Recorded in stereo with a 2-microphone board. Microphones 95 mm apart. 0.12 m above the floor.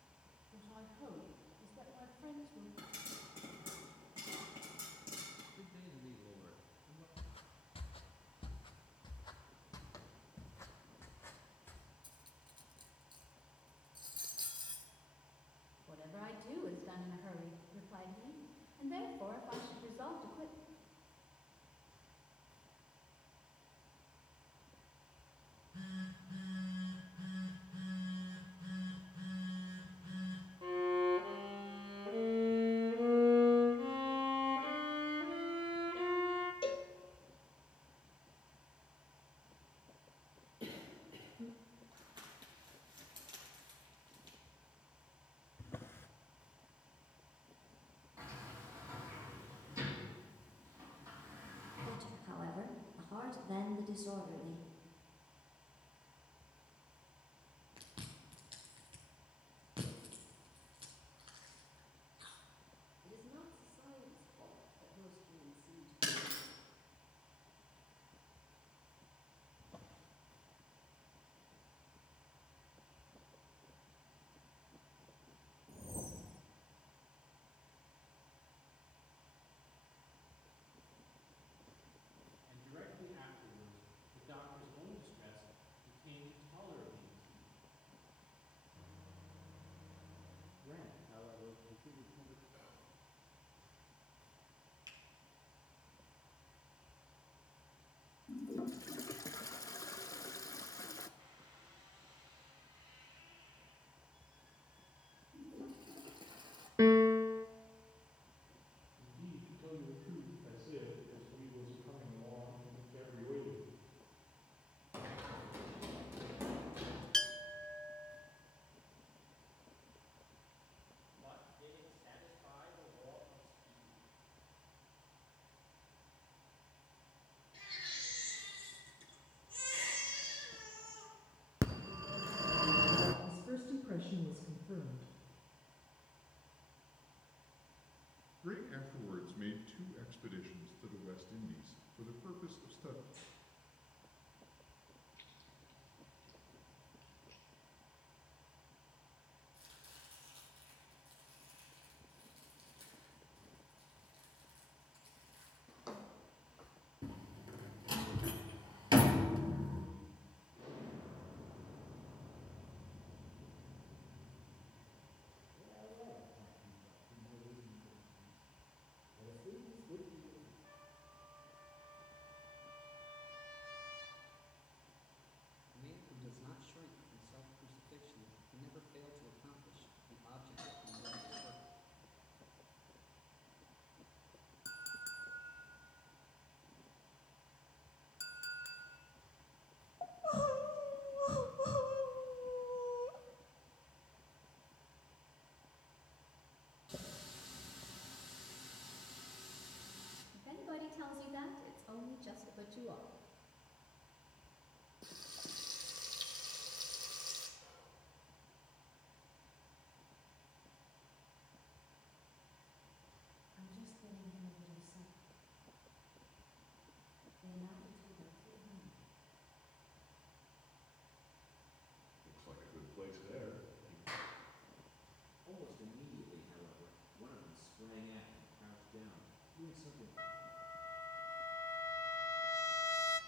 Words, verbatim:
What I hope is that my friends will... Good day to thee, Lord. Whatever I do is done in a hurry, replied he, and therefore if I should resolve to quit... However, the heart then the disorderly. It is not society's fault that most women seem to be. Directly afterwards, the doctor's own distress became intolerably acute. Grant, however, completely recovered. Indeed, to tell you the truth, I said, as we was coming along in the cabriolet. But did it satisfy the law of speed? His first impression was confirmed. Drake afterwards made two expeditions to the West Indies for the purpose of study. Not shrink from self-crucifixion can never fail to accomplish the object of his work. If anybody tells you that, it's only just to put you off. Looks like a good place there. Almost immediately, however, one of them sprang at and crouched down, doing something.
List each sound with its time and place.
0.5 s a woman speaking: 45° right (ahead or behind), 3.5 m
2.8 s a pop: 65° right (ahead or behind), 5 m
5.6 s a man speaking: 15° right (ahead or behind), 1.6 m
7.2 s footsteps: 85° left, 1.4 m; by 11.9 s 20° left (ahead or behind), 2.5 m
12.0 s cutlery clinking: 55° right (ahead or behind), 1.1 m
15.9 s a woman speaking: 20° right (ahead or behind), 4 m
19.5 s a snare drum: 60° right (ahead or behind), 7 m
25.4 s a phone buzzing: 50° right (ahead or behind), 7 m
30.6 s a violin: 65° right (ahead or behind), 2.0 m
36.6 s a cowbell: 70° left (ahead or behind), 1.2 m
40.6 s a cough: 65° right (ahead or behind), 3.5 m
41.9 s crumpling: 50° right (ahead or behind), 3.5 m
45.6 s a drawer: 25° left (ahead or behind), 0.6 m
48.2 s a sliding door: 35° right (ahead or behind), 4.5 m
51.9 s a woman speaking: 55° right (ahead or behind), 4 m
57.8 s chewing: 65° right (ahead or behind), 3 m
63.0 s a woman speaking: 55° right (ahead or behind), 5.5 m
66.0 s breaking glass: 80° right, 5 m
69.6 s a drawer: 10° right (ahead or behind), 1.6 m
75.7 s a whoosh: 60° right (ahead or behind), 1.2 m
82.5 s a man speaking: 50° right (ahead or behind), 5.5 m
88.8 s a microwave: 20° right (ahead or behind), 2.0 m
90.6 s a man speaking: 45° right (ahead or behind), 3 m
92.5 s whispering: 20° right (ahead or behind), 2 m
94.9 s a finger snap: 45° right (ahead or behind), 2.5 m
98.3 s a toilet flushing: 40° left (ahead or behind), 0.5 m
101.2 s a squeak: 75° right (ahead or behind), 4.5 m
105.3 s a toilet flushing: 55° right (ahead or behind), 1.3 m
106.8 s a piano: 40° right (ahead or behind), 0.6 m
109.0 s a man speaking: 50° right (ahead or behind), 4.5 m
114.9 s running footsteps: 25° right (ahead or behind), 2 m
117.1 s a clink: 10° left (ahead or behind), 0.7 m
121.2 s a man speaking: 40° right (ahead or behind), 6 m
127.5 s a baby crying: 65° right (ahead or behind), 3 m
131.6 s a phone ringing: 35° right (ahead or behind), 0.7 m
133.2 s a woman speaking: 20° right (ahead or behind), 1.8 m
138.4 s a man speaking: 15° right (ahead or behind), 1.8 m
143.0 s tearing paper: 75° right (ahead or behind), 6 m
145.2 s keys jangling: 30° left (ahead or behind), 1.7 m
149.5 s chopping: 75° right (ahead or behind), 3 m
155.7 s a drawer: 10° right (ahead or behind), 1.7 m
157.0 s a door slam: 60° right (ahead or behind), 1.9 m
160.5 s an explosion: 75° right (ahead or behind), 6 m
165.5 s a man speaking: 35° right (ahead or behind), 5.5 m
170.6 s a trumpet: 75° right (ahead or behind), 6.5 m
175.7 s a man speaking: 10° right (ahead or behind), 3 m
180.6 s a doorbell: 10° left (ahead or behind), 1.7 m
184.7 s a clink: 35° right (ahead or behind), 0.8 m
190.0 s crying: 75° left (ahead or behind), 1.0 m
196.9 s a running tap: 5° right (ahead or behind), 2.5 m
200.3 s a woman speaking: 45° right (ahead or behind), 2 m
205.0 s frying: 50° right (ahead or behind), 1.6 m
207.6 s whispering: 5° right (ahead or behind), 3.5 m
213.6 s a woman speaking: 15° right (ahead or behind), 4.5 m
217.4 s a woman speaking: 25° right (ahead or behind), 3 m
222.2 s a man speaking: 35° right (ahead or behind), 5 m
224.1 s a clap: 25° right (ahead or behind), 2.5 m
225.4 s a man speaking: 50° right (ahead or behind), 2.5 m
230.2 s a trumpet: 35° left (ahead or behind), 0.5 m